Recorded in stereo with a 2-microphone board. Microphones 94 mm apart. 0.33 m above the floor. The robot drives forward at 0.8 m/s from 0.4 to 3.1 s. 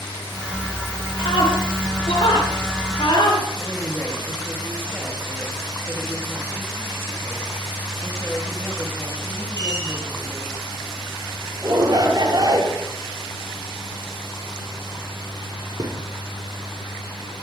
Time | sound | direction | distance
1.2 | a scream | 70° left (ahead or behind) | 9.5 m
3.6 | a woman speaking | 15° left (ahead or behind) | 7 m
9.6 | a chime | 45° right (ahead or behind) | 9.5 m
11.6 | a shout | 45° right (ahead or behind) | 6 m
15.8 | a thud | 50° right (ahead or behind) | 1.9 m